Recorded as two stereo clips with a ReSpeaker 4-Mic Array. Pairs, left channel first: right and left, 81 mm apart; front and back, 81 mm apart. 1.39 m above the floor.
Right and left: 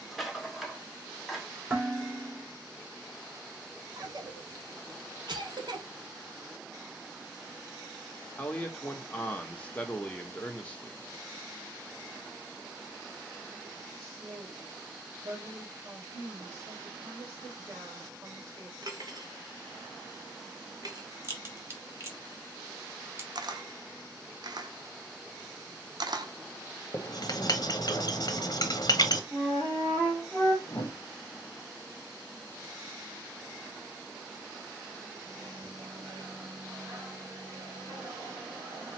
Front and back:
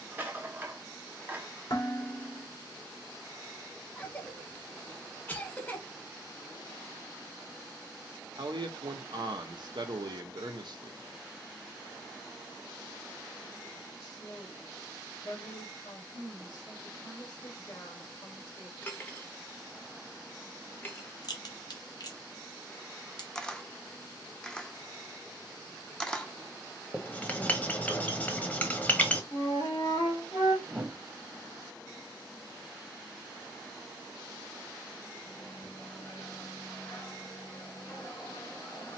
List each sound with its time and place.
0.1 s a rattle: straight behind, 0.9 m
1.7 s dishes clattering: 25° left, 2 m
4.0 s a cough: 70° left, 1.4 m
8.4 s a man speaking: 160° right, 1.1 m
14.0 s a woman speaking: 40° left, 2 m
18.8 s cutlery clinking: 60° left, 1.0 m
21.2 s a crack: 35° left, 1.3 m
23.4 s a camera shutter: 80° left, 0.6 m
26.9 s writing: 70° right, 1.0 m
29.3 s a flute: 30° left, 2.5 m
30.7 s a whoosh: 110° right, 1.3 m
35.2 s a microwave: 45° left, 2.5 m